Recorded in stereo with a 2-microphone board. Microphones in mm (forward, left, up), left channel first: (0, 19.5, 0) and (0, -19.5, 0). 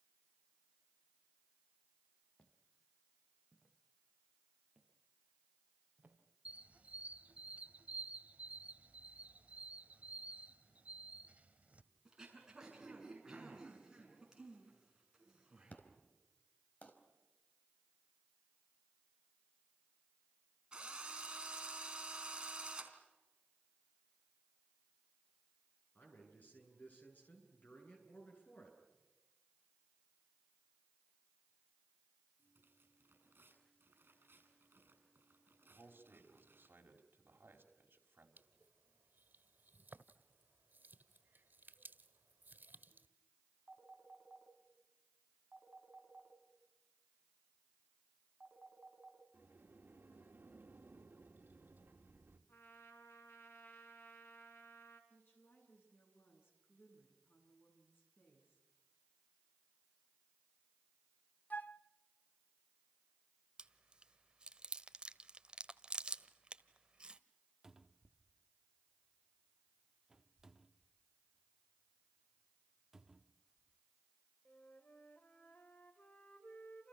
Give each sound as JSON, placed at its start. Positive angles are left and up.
{"t": 2.4, "sound": "footsteps", "side_deg": 30, "distance_m": 3.5}
{"t": 6.5, "sound": "a squeak", "side_deg": -35, "distance_m": 1.7}
{"t": 12.1, "sound": "throat clearing", "side_deg": -15, "distance_m": 7.0}
{"t": 15.7, "sound": "an explosion", "side_deg": 45, "distance_m": 4.0}
{"t": 20.7, "sound": "a drill", "side_deg": -20, "distance_m": 4.0}
{"t": 25.9, "sound": "a man speaking", "side_deg": 50, "distance_m": 9.5}
{"t": 32.4, "sound": "tearing paper", "side_deg": -65, "distance_m": 8.5}
{"t": 35.7, "sound": "a man speaking", "side_deg": -60, "distance_m": 5.5}
{"t": 38.4, "sound": "crushing", "side_deg": -60, "distance_m": 1.8}
{"t": 43.7, "sound": "a phone ringing", "side_deg": -15, "distance_m": 4.0}
{"t": 49.3, "sound": "a sliding door", "side_deg": -65, "distance_m": 2.0}
{"t": 52.5, "sound": "a trumpet", "side_deg": 85, "distance_m": 3.5}
{"t": 55.1, "sound": "a woman speaking", "side_deg": 70, "distance_m": 9.0}
{"t": 61.5, "sound": "a flute", "side_deg": 45, "distance_m": 0.6}
{"t": 63.6, "sound": "chewing", "side_deg": -25, "distance_m": 0.9}
{"t": 67.6, "sound": "a cupboard door", "side_deg": -10, "distance_m": 1.2}
{"t": 74.5, "sound": "a flute", "side_deg": 50, "distance_m": 2.5}